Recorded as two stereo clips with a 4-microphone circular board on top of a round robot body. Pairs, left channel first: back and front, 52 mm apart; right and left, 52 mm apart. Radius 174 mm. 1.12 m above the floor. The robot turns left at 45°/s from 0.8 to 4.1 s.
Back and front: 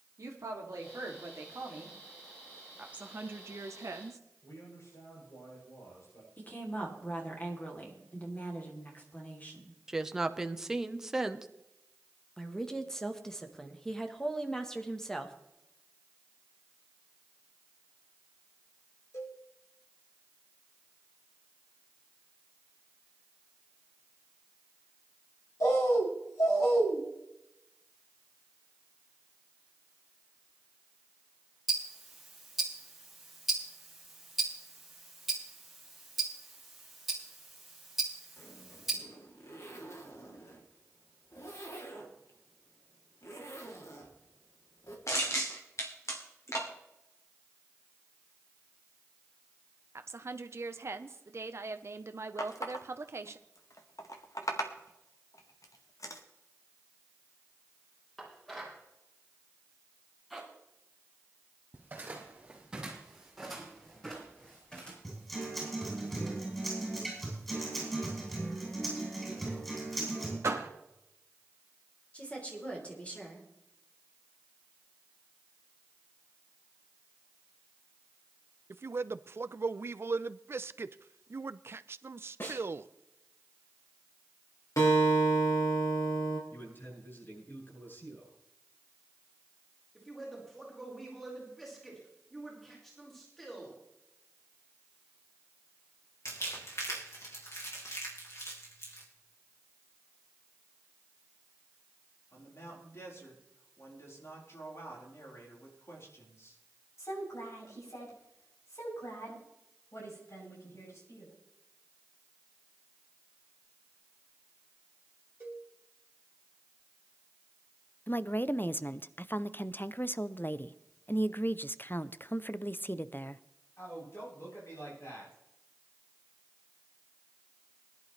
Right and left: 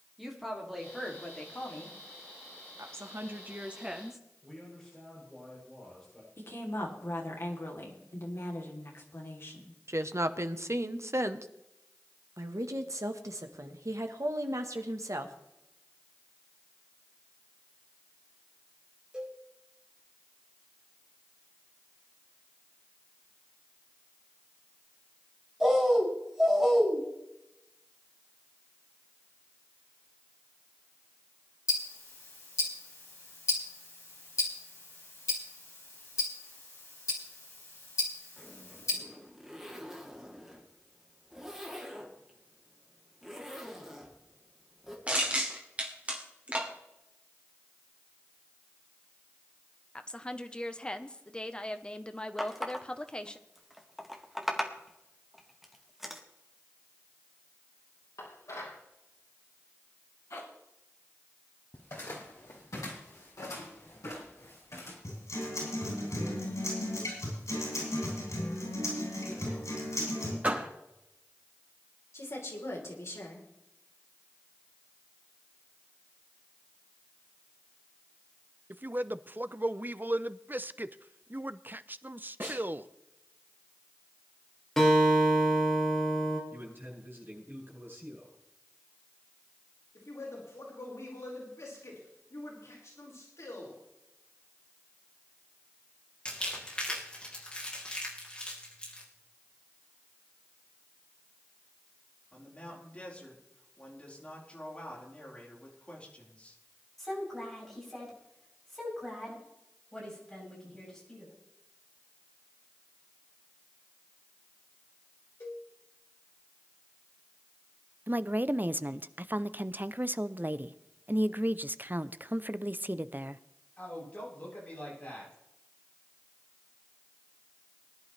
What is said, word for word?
You've probably heard what they call me. Perhaps a hundred years hence. We understand why it was, but... He came up rather angrily and demanded an explanation. She has not been seen since. By rigid self-discipline, he had wholly mastered himself. A hundred years hence, the date I have named in my will for their publication. She said she would, to be sure. If you had the pluck of a weevil in a biscuit, you would catch them still. You intend visiting Il Coloseo? If you had the pluck of a weevil in a biscuit, you would catch them still. On the mountain desert, one does not draw out a narrator with questions. So glad, he said. So glad. What is it then we can hear dispute? To my great amazement, I found the cantankerous old lady and the egregious count comfortably seated there. Oh, don't look at me like that.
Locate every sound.
0.2 s a woman speaking: 5° left, 2.5 m; by 2.0 s 50° right, 2.5 m
2.8 s a woman speaking: 65° left, 1.2 m; by 4.2 s 10° left, 1.2 m
4.4 s a man speaking: 170° right, 7.5 m
6.4 s a woman speaking: 125° right, 3 m
9.9 s a woman speaking: 80° left, 1.1 m
12.4 s a woman speaking: 100° left, 1.3 m
19.1 s a cowbell: 165° left, 5.5 m
25.6 s a bird: 170° left, 2 m
31.7 s ticking: 90° right, 3 m
38.4 s a zipper: 170° left, 3 m
45.1 s crushing: 155° left, 2.5 m
50.0 s a woman speaking: 20° right, 1.0 m
52.4 s a running tap: straight behind, 1.0 m
58.2 s dishes clattering: 95° right, 4 m
60.3 s a zipper: 95° right, 3.5 m
61.7 s footsteps: 50° right, 3 m; by 64.9 s 110° right, 5 m
65.0 s a guitar: 95° right, 9.5 m
70.4 s a door slam: 30° left, 1.3 m
72.1 s a woman speaking: 115° right, 3.5 m
78.7 s a man speaking: 40° left, 0.5 m
82.4 s a snare drum: 140° left, 6 m
84.8 s a guitar: 175° right, 4 m
86.5 s a man speaking: 135° left, 8.5 m
90.0 s a man speaking: 95° right, 5 m
96.2 s crumpling: 160° right, 4 m
102.3 s a man speaking: 155° right, 4.5 m
107.0 s a woman speaking: 175° right, 8.5 m
109.9 s a woman speaking: 170° right, 9.5 m
115.4 s a cowbell: 50° right, 1.5 m
118.1 s a woman speaking: 135° left, 0.7 m
123.8 s a man speaking: 150° right, 8.5 m